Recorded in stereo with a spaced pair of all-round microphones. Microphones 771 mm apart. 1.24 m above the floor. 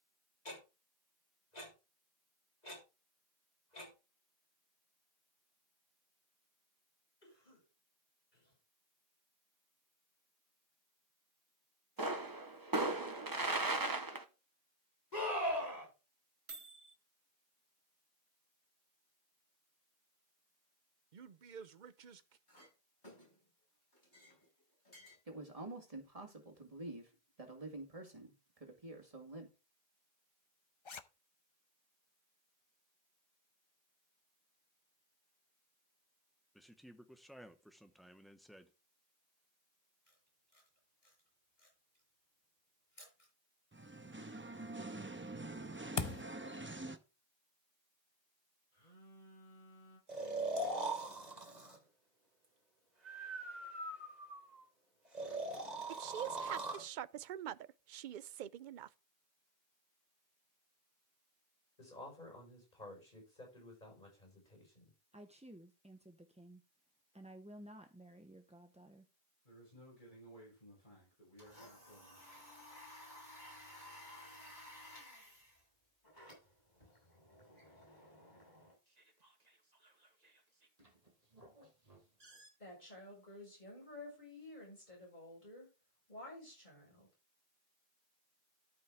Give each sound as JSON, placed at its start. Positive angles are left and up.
{"t": 0.5, "sound": "ticking", "side_deg": 60, "distance_m": 3.5}
{"t": 7.2, "sound": "a cough", "side_deg": 85, "distance_m": 7.5}
{"t": 12.0, "sound": "a pop", "side_deg": -25, "distance_m": 1.0}
{"t": 15.1, "sound": "a scream", "side_deg": 65, "distance_m": 5.0}
{"t": 16.5, "sound": "a microwave", "side_deg": -40, "distance_m": 0.9}
{"t": 21.1, "sound": "a man speaking", "side_deg": -75, "distance_m": 0.9}
{"t": 22.5, "sound": "a clink", "side_deg": 85, "distance_m": 4.5}
{"t": 25.3, "sound": "a man speaking", "side_deg": -50, "distance_m": 2.0}
{"t": 30.9, "sound": "a zipper", "side_deg": 40, "distance_m": 0.6}
{"t": 36.5, "sound": "a man speaking", "side_deg": 0, "distance_m": 0.9}
{"t": 40.1, "sound": "a camera shutter", "side_deg": 70, "distance_m": 6.5}
{"t": 43.7, "sound": "singing", "side_deg": -15, "distance_m": 0.6}
{"t": 46.0, "sound": "a thud", "side_deg": 50, "distance_m": 0.8}
{"t": 48.7, "sound": "a phone buzzing", "side_deg": 80, "distance_m": 8.0}
{"t": 50.1, "sound": "snoring", "side_deg": -60, "distance_m": 2.5}
{"t": 55.9, "sound": "a woman speaking", "side_deg": -80, "distance_m": 0.7}
{"t": 61.8, "sound": "a man speaking", "side_deg": 75, "distance_m": 5.5}
{"t": 65.1, "sound": "a woman speaking", "side_deg": -10, "distance_m": 0.8}
{"t": 69.5, "sound": "a man speaking", "side_deg": 85, "distance_m": 7.0}
{"t": 71.4, "sound": "a blender", "side_deg": 85, "distance_m": 8.5}
{"t": 76.0, "sound": "a sliding door", "side_deg": 75, "distance_m": 7.5}
{"t": 78.8, "sound": "whispering", "side_deg": -60, "distance_m": 2.0}
{"t": 80.8, "sound": "a squeak", "side_deg": -55, "distance_m": 2.0}
{"t": 82.6, "sound": "a woman speaking", "side_deg": 85, "distance_m": 6.0}